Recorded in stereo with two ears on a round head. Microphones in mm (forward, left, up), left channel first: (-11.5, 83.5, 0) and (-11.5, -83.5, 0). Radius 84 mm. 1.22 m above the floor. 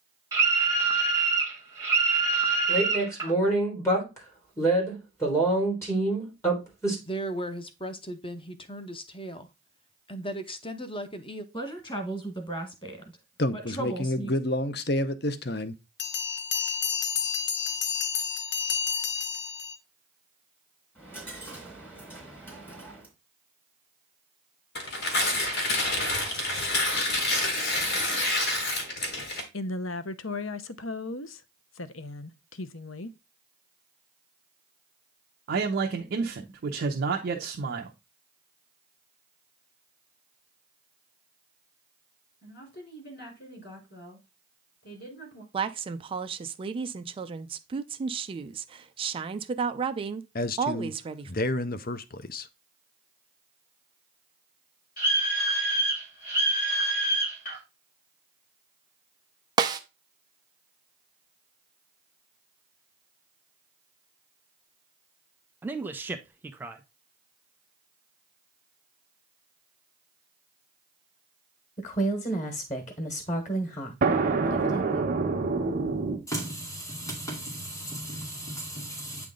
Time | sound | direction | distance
0.3 | a scream | 15° right (ahead or behind) | 1.3 m
2.7 | a woman speaking | 15° left (ahead or behind) | 3.5 m
7.1 | a woman speaking | 30° left (ahead or behind) | 0.7 m
11.5 | a woman speaking | 25° left (ahead or behind) | 1.5 m
13.4 | a man speaking | 55° left (ahead or behind) | 0.6 m
16.0 | a bell | 60° left (ahead or behind) | 0.6 m
20.9 | a dropped coin | 10° left (ahead or behind) | 3 m
24.8 | tearing paper | 60° left (ahead or behind) | 1.9 m
29.5 | a woman speaking | 70° left (ahead or behind) | 0.6 m
35.5 | a man speaking | 60° right (ahead or behind) | 0.9 m
42.4 | a woman speaking | 55° left (ahead or behind) | 4 m
45.5 | a woman speaking | 30° right (ahead or behind) | 0.7 m
50.4 | a man speaking | 50° left (ahead or behind) | 0.5 m
55.0 | a scream | 50° left (ahead or behind) | 4 m
59.6 | a snare drum | 20° right (ahead or behind) | 0.8 m
65.6 | a man speaking | 10° right (ahead or behind) | 0.6 m
71.8 | a woman speaking | 35° left (ahead or behind) | 1.3 m
74.0 | an explosion | 50° right (ahead or behind) | 1.3 m
76.3 | a running tap | 20° left (ahead or behind) | 2 m